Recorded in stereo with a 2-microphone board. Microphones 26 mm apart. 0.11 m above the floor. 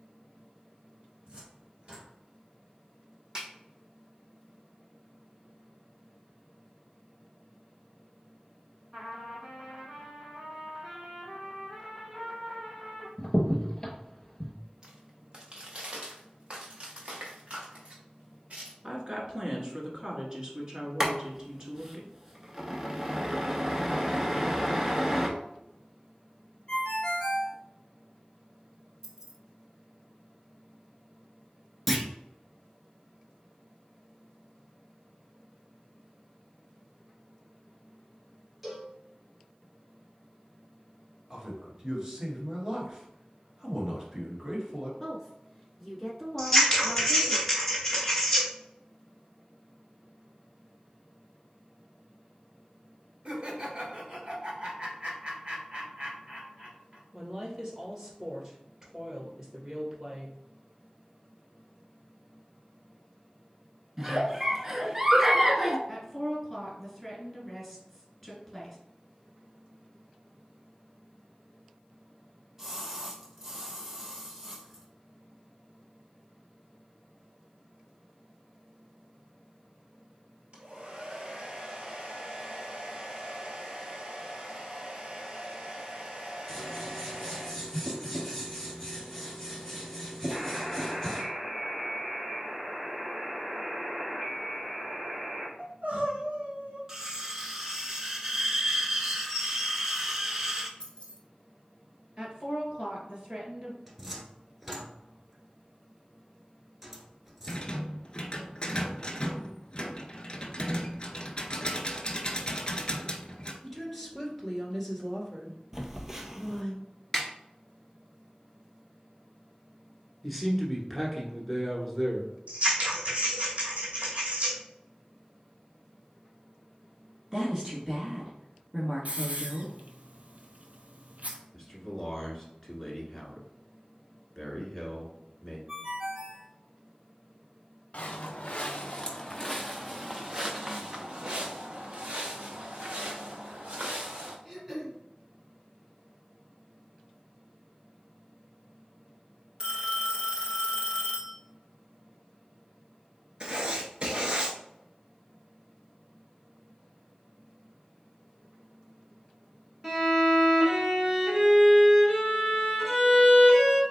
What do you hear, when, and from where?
1.2 s a cupboard door: 35° right (ahead or behind), 2 m
3.4 s a snare drum: 25° right (ahead or behind), 1.6 m
8.9 s a trumpet: 15° right (ahead or behind), 2 m
13.2 s a crack: 25° left (ahead or behind), 0.8 m
14.8 s footsteps: 30° right (ahead or behind), 1.0 m; by 18.7 s 50° right (ahead or behind), 3 m
18.8 s a woman speaking: 30° right (ahead or behind), 1.1 m
21.0 s boiling: 20° right (ahead or behind), 0.9 m
26.7 s a ringtone: 50° left (ahead or behind), 1.2 m
29.0 s keys jangling: 20° right (ahead or behind), 0.8 m
31.9 s a clunk: centre (ahead or behind), 0.9 m
38.6 s a cowbell: 10° right (ahead or behind), 2 m
41.3 s a man speaking: 25° right (ahead or behind), 1.4 m
45.0 s a woman speaking: 10° right (ahead or behind), 1.7 m
46.4 s scissors: 10° left (ahead or behind), 1.7 m
53.2 s laughter: 40° right (ahead or behind), 2 m
57.1 s a woman speaking: 25° right (ahead or behind), 2 m
64.0 s a giggle: 15° right (ahead or behind), 0.6 m
65.9 s a woman speaking: centre (ahead or behind), 1.8 m
72.6 s a splash: 20° right (ahead or behind), 1.9 m
80.5 s a hair dryer: 45° right (ahead or behind), 1.2 m
86.5 s scissors: 10° left (ahead or behind), 1.9 m
90.3 s a buzzer: 20° right (ahead or behind), 1.8 m
95.6 s crying: 65° right (ahead or behind), 1.7 m
96.9 s cutlery clinking: 20° right (ahead or behind), 0.7 m
100.8 s keys jangling: 30° left (ahead or behind), 1.0 m
102.2 s a woman speaking: 45° right (ahead or behind), 2.0 m
103.9 s a cupboard door: 10° right (ahead or behind), 1.0 m
107.5 s a rattle: 35° left (ahead or behind), 0.6 m
113.6 s a woman speaking: centre (ahead or behind), 1.4 m
115.7 s a phone buzzing: 15° right (ahead or behind), 0.7 m
117.1 s a snare drum: 5° left (ahead or behind), 0.9 m
120.2 s a man speaking: 5° right (ahead or behind), 1.3 m
122.5 s scissors: 55° right (ahead or behind), 1.7 m
127.3 s a woman speaking: 15° right (ahead or behind), 1.7 m
129.1 s a hiss: 65° right (ahead or behind), 0.8 m
131.5 s a man speaking: 5° left (ahead or behind), 1.4 m
135.7 s a ringtone: 40° right (ahead or behind), 1.7 m
137.9 s footsteps: 55° left (ahead or behind), 1.1 m; by 144.3 s 60° right (ahead or behind), 2.5 m
144.4 s throat clearing: 5° right (ahead or behind), 1.6 m
149.6 s a phone ringing: 25° right (ahead or behind), 1.1 m
153.4 s writing: 40° right (ahead or behind), 0.9 m
159.8 s a violin: 15° right (ahead or behind), 1.3 m